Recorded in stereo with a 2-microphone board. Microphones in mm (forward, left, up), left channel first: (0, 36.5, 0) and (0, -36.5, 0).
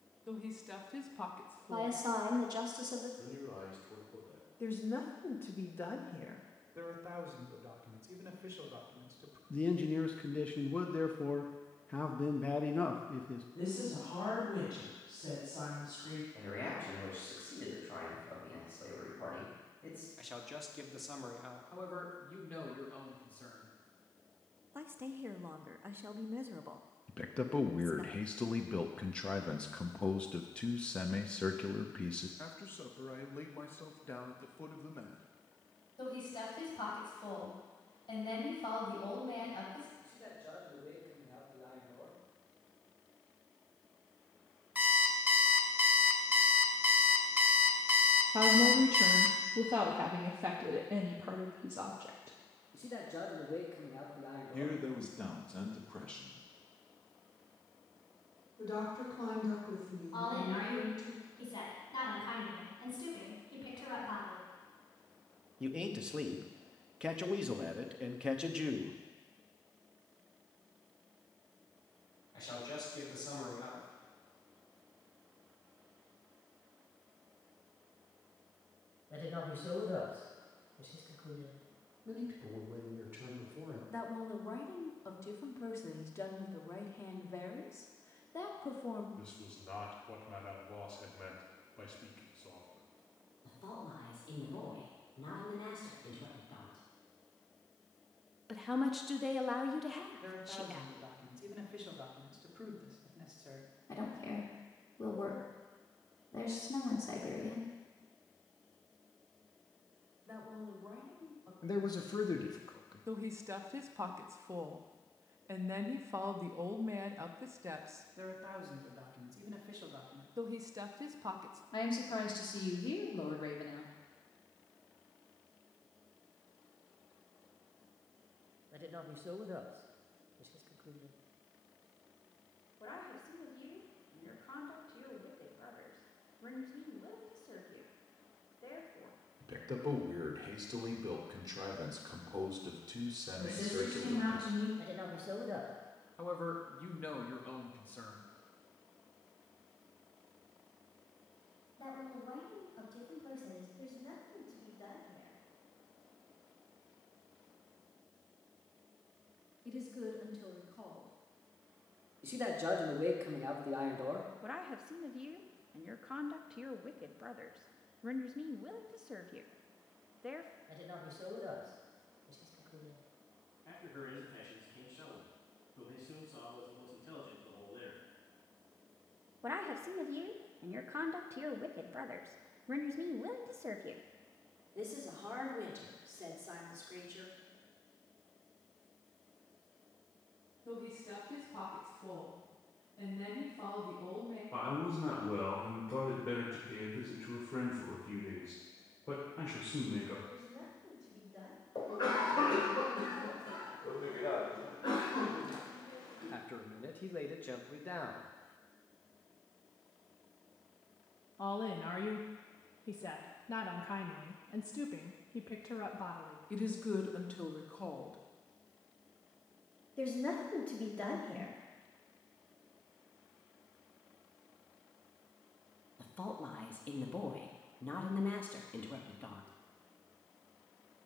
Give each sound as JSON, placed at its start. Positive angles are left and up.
{"t": 0.3, "sound": "a woman speaking", "side_deg": -10, "distance_m": 1.3}
{"t": 1.7, "sound": "a woman speaking", "side_deg": -60, "distance_m": 1.4}
{"t": 3.2, "sound": "a man speaking", "side_deg": 15, "distance_m": 2.5}
{"t": 4.6, "sound": "a woman speaking", "side_deg": 30, "distance_m": 0.9}
{"t": 6.8, "sound": "a man speaking", "side_deg": -35, "distance_m": 1.5}
{"t": 9.5, "sound": "a man speaking", "side_deg": 15, "distance_m": 0.6}
{"t": 13.6, "sound": "a woman speaking", "side_deg": 75, "distance_m": 2.5}
{"t": 16.4, "sound": "a man speaking", "side_deg": 25, "distance_m": 4.0}
{"t": 20.2, "sound": "a man speaking", "side_deg": 0, "distance_m": 1.0}
{"t": 21.7, "sound": "a man speaking", "side_deg": 20, "distance_m": 2.0}
{"t": 24.7, "sound": "a woman speaking", "side_deg": -30, "distance_m": 0.6}
{"t": 27.1, "sound": "a man speaking", "side_deg": 15, "distance_m": 0.6}
{"t": 32.4, "sound": "a man speaking", "side_deg": 30, "distance_m": 0.8}
{"t": 36.0, "sound": "a woman speaking", "side_deg": 80, "distance_m": 4.0}
{"t": 40.0, "sound": "a man speaking", "side_deg": 25, "distance_m": 4.0}
{"t": 44.8, "sound": "an alarm clock", "side_deg": -20, "distance_m": 0.6}
{"t": 48.3, "sound": "a woman speaking", "side_deg": -30, "distance_m": 0.7}
{"t": 52.7, "sound": "a man speaking", "side_deg": 40, "distance_m": 1.2}
{"t": 54.5, "sound": "a man speaking", "side_deg": 15, "distance_m": 1.1}
{"t": 58.6, "sound": "a woman speaking", "side_deg": 70, "distance_m": 2.5}
{"t": 60.1, "sound": "a woman speaking", "side_deg": 75, "distance_m": 3.5}
{"t": 65.6, "sound": "a man speaking", "side_deg": -10, "distance_m": 0.8}
{"t": 72.3, "sound": "a man speaking", "side_deg": 60, "distance_m": 4.0}
{"t": 79.1, "sound": "a woman speaking", "side_deg": 25, "distance_m": 3.0}
{"t": 82.0, "sound": "a man speaking", "side_deg": -25, "distance_m": 2.5}
{"t": 83.9, "sound": "a woman speaking", "side_deg": 40, "distance_m": 1.3}
{"t": 89.2, "sound": "a man speaking", "side_deg": 10, "distance_m": 2.0}
{"t": 93.4, "sound": "a woman speaking", "side_deg": 80, "distance_m": 2.0}
{"t": 98.5, "sound": "a woman speaking", "side_deg": 0, "distance_m": 0.9}
{"t": 100.2, "sound": "a man speaking", "side_deg": -10, "distance_m": 1.8}
{"t": 103.9, "sound": "a woman speaking", "side_deg": 50, "distance_m": 1.3}
{"t": 110.2, "sound": "a woman speaking", "side_deg": -25, "distance_m": 2.5}
{"t": 111.6, "sound": "a man speaking", "side_deg": 55, "distance_m": 0.7}
{"t": 113.1, "sound": "a woman speaking", "side_deg": -35, "distance_m": 0.7}
{"t": 118.2, "sound": "a man speaking", "side_deg": -45, "distance_m": 1.3}
{"t": 120.4, "sound": "a woman speaking", "side_deg": -50, "distance_m": 0.7}
{"t": 121.7, "sound": "a woman speaking", "side_deg": 75, "distance_m": 1.3}
{"t": 128.7, "sound": "a woman speaking", "side_deg": -30, "distance_m": 0.8}
{"t": 132.8, "sound": "a woman speaking", "side_deg": 60, "distance_m": 1.5}
{"t": 139.4, "sound": "a man speaking", "side_deg": -60, "distance_m": 1.6}
{"t": 143.4, "sound": "a woman speaking", "side_deg": 80, "distance_m": 3.0}
{"t": 144.8, "sound": "a woman speaking", "side_deg": -20, "distance_m": 1.4}
{"t": 146.2, "sound": "a man speaking", "side_deg": 20, "distance_m": 1.3}
{"t": 151.8, "sound": "a woman speaking", "side_deg": 85, "distance_m": 3.5}
{"t": 153.8, "sound": "a woman speaking", "side_deg": 60, "distance_m": 3.5}
{"t": 159.7, "sound": "a woman speaking", "side_deg": 0, "distance_m": 1.1}
{"t": 162.2, "sound": "a man speaking", "side_deg": -30, "distance_m": 1.3}
{"t": 164.4, "sound": "a woman speaking", "side_deg": -10, "distance_m": 0.7}
{"t": 170.7, "sound": "a woman speaking", "side_deg": -50, "distance_m": 1.9}
{"t": 173.7, "sound": "a man speaking", "side_deg": 45, "distance_m": 4.5}
{"t": 179.4, "sound": "a woman speaking", "side_deg": -35, "distance_m": 0.7}
{"t": 184.8, "sound": "a woman speaking", "side_deg": -30, "distance_m": 2.0}
{"t": 190.7, "sound": "a woman speaking", "side_deg": 45, "distance_m": 4.5}
{"t": 194.5, "sound": "a man speaking", "side_deg": 35, "distance_m": 2.0}
{"t": 200.3, "sound": "a woman speaking", "side_deg": -10, "distance_m": 3.0}
{"t": 201.8, "sound": "a cough", "side_deg": 80, "distance_m": 3.0}
{"t": 206.3, "sound": "a man speaking", "side_deg": 25, "distance_m": 0.9}
{"t": 211.4, "sound": "a woman speaking", "side_deg": 50, "distance_m": 0.7}
{"t": 216.5, "sound": "a woman speaking", "side_deg": 20, "distance_m": 1.1}
{"t": 220.0, "sound": "a woman speaking", "side_deg": 15, "distance_m": 1.8}
{"t": 226.0, "sound": "a woman speaking", "side_deg": 20, "distance_m": 1.1}